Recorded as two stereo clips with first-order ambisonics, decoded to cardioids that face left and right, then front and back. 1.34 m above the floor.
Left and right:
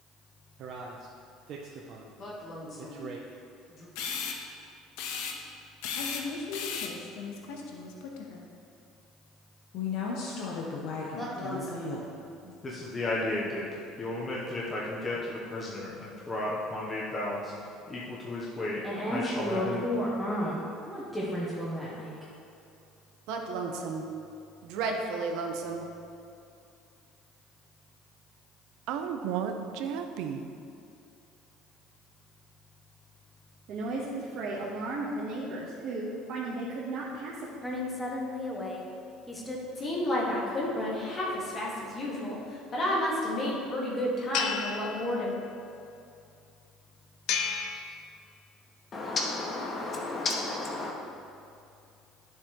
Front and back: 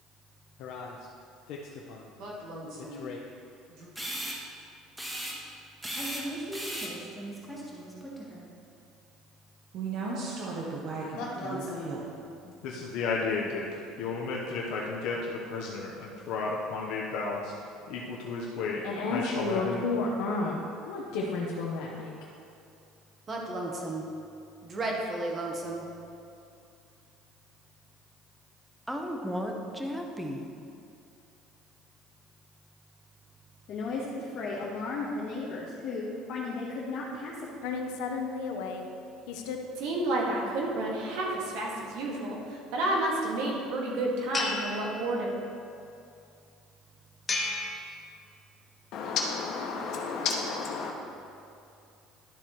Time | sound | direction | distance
0.6 | a man speaking | 40° right | 0.6 m
2.2 | a woman speaking | 145° left | 2.5 m
4.0 | a camera shutter | 95° left | 0.9 m
6.0 | a woman speaking | 90° left | 1.0 m
9.7 | a woman speaking | 130° left | 1.0 m
11.2 | a woman speaking | 10° left | 2 m
12.6 | a man speaking | 20° left | 0.9 m
18.8 | a woman speaking | straight ahead | 1.0 m
23.3 | a woman speaking | 110° right | 1.1 m
28.9 | a woman speaking | 90° right | 0.6 m
33.7 | a woman speaking | 45° right | 1.2 m
37.6 | a woman speaking | 5° left | 0.9 m
39.8 | a woman speaking | 160° left | 1.9 m
44.3 | a bell | 70° left | 0.7 m
48.9 | a bird | 25° left | 0.8 m